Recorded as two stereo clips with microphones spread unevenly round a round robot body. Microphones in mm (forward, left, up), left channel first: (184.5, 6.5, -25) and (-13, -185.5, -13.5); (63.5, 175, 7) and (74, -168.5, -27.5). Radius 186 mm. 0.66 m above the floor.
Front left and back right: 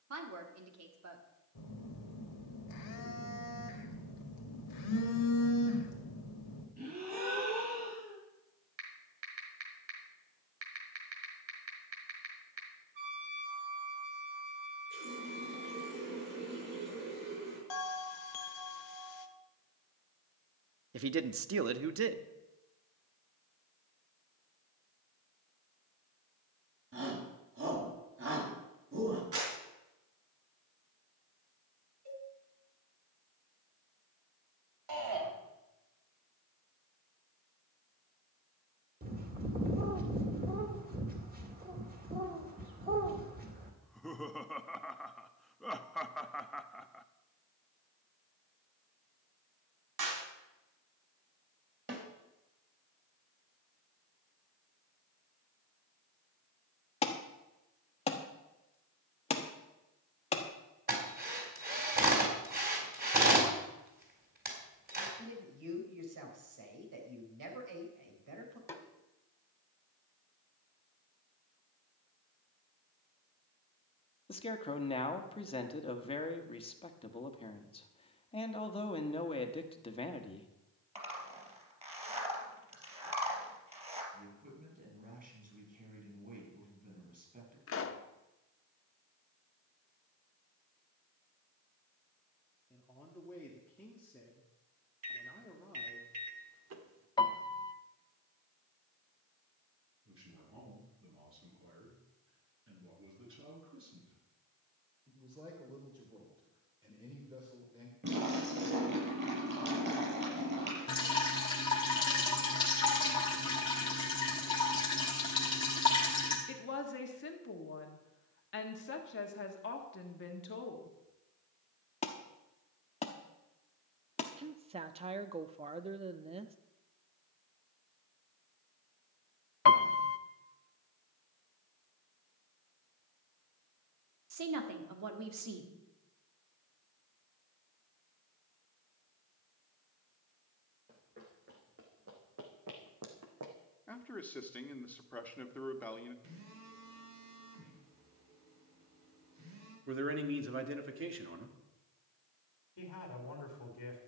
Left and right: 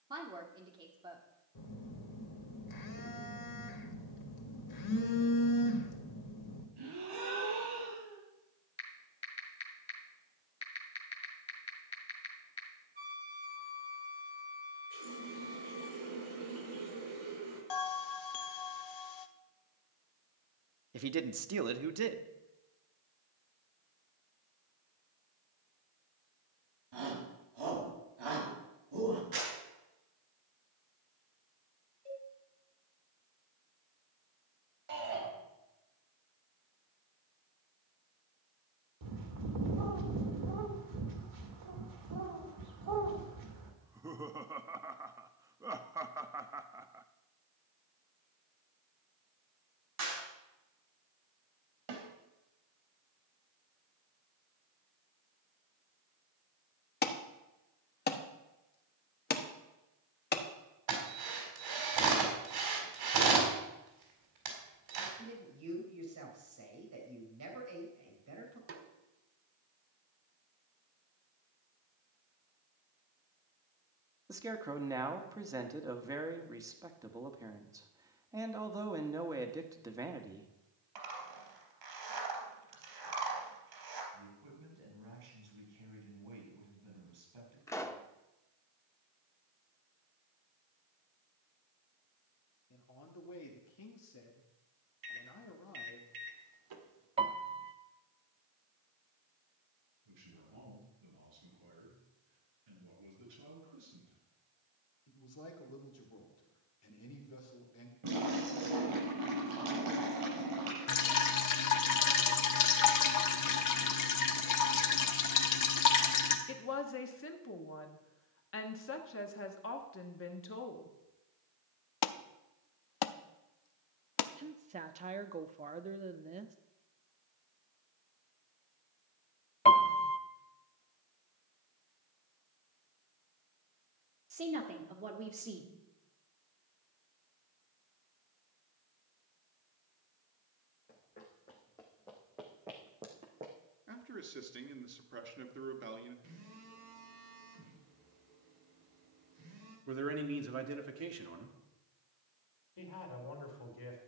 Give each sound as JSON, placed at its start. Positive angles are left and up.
{"t": 0.1, "sound": "a woman speaking", "azimuth_deg": -160, "distance_m": 1.6}
{"t": 1.6, "sound": "a phone buzzing", "azimuth_deg": 60, "distance_m": 1.7}
{"t": 6.8, "sound": "a gasp", "azimuth_deg": -80, "distance_m": 6.5}
{"t": 8.8, "sound": "typing on a keyboard", "azimuth_deg": 170, "distance_m": 1.8}
{"t": 12.9, "sound": "a trumpet", "azimuth_deg": -160, "distance_m": 3.5}
{"t": 14.9, "sound": "a running tap", "azimuth_deg": -85, "distance_m": 7.0}
{"t": 17.7, "sound": "a bell", "azimuth_deg": 60, "distance_m": 1.0}
{"t": 20.9, "sound": "a man speaking", "azimuth_deg": -115, "distance_m": 0.7}
{"t": 26.9, "sound": "a shout", "azimuth_deg": -95, "distance_m": 6.0}
{"t": 29.3, "sound": "a clap", "azimuth_deg": -125, "distance_m": 5.5}
{"t": 32.0, "sound": "a cowbell", "azimuth_deg": -120, "distance_m": 5.0}
{"t": 34.9, "sound": "a shout", "azimuth_deg": -150, "distance_m": 4.0}
{"t": 39.0, "sound": "a bird", "azimuth_deg": -80, "distance_m": 2.5}
{"t": 43.8, "sound": "laughter", "azimuth_deg": -35, "distance_m": 0.6}
{"t": 50.0, "sound": "a clap", "azimuth_deg": -135, "distance_m": 4.5}
{"t": 51.9, "sound": "a snare drum", "azimuth_deg": -85, "distance_m": 3.5}
{"t": 57.0, "sound": "an alarm", "azimuth_deg": 60, "distance_m": 1.2}
{"t": 60.9, "sound": "a drill", "azimuth_deg": -80, "distance_m": 4.0}
{"t": 65.2, "sound": "a man speaking", "azimuth_deg": -140, "distance_m": 3.5}
{"t": 68.7, "sound": "a snare drum", "azimuth_deg": -35, "distance_m": 1.6}
{"t": 74.3, "sound": "a man speaking", "azimuth_deg": -15, "distance_m": 1.3}
{"t": 81.0, "sound": "a zipper", "azimuth_deg": -70, "distance_m": 3.5}
{"t": 84.1, "sound": "a man speaking", "azimuth_deg": -75, "distance_m": 7.5}
{"t": 87.7, "sound": "a pop", "azimuth_deg": 10, "distance_m": 1.0}
{"t": 92.7, "sound": "a man speaking", "azimuth_deg": 125, "distance_m": 1.2}
{"t": 95.0, "sound": "a microwave", "azimuth_deg": -110, "distance_m": 1.7}
{"t": 97.2, "sound": "a piano", "azimuth_deg": -25, "distance_m": 1.0}
{"t": 100.0, "sound": "a man speaking", "azimuth_deg": -95, "distance_m": 9.0}
{"t": 105.1, "sound": "a man speaking", "azimuth_deg": 145, "distance_m": 2.0}
{"t": 108.0, "sound": "a splash", "azimuth_deg": -85, "distance_m": 8.0}
{"t": 110.9, "sound": "dripping", "azimuth_deg": 115, "distance_m": 1.0}
{"t": 116.5, "sound": "a woman speaking", "azimuth_deg": 50, "distance_m": 1.4}
{"t": 122.0, "sound": "an alarm", "azimuth_deg": 110, "distance_m": 0.5}
{"t": 124.4, "sound": "a woman speaking", "azimuth_deg": -90, "distance_m": 0.5}
{"t": 129.7, "sound": "a piano", "azimuth_deg": 15, "distance_m": 0.9}
{"t": 134.3, "sound": "a woman speaking", "azimuth_deg": -150, "distance_m": 1.5}
{"t": 140.9, "sound": "running footsteps", "azimuth_deg": 155, "distance_m": 1.9}
{"t": 143.9, "sound": "a man speaking", "azimuth_deg": -40, "distance_m": 1.5}
{"t": 146.2, "sound": "a phone buzzing", "azimuth_deg": -130, "distance_m": 3.0}
{"t": 149.9, "sound": "a man speaking", "azimuth_deg": -110, "distance_m": 1.5}
{"t": 152.8, "sound": "a man speaking", "azimuth_deg": 75, "distance_m": 2.5}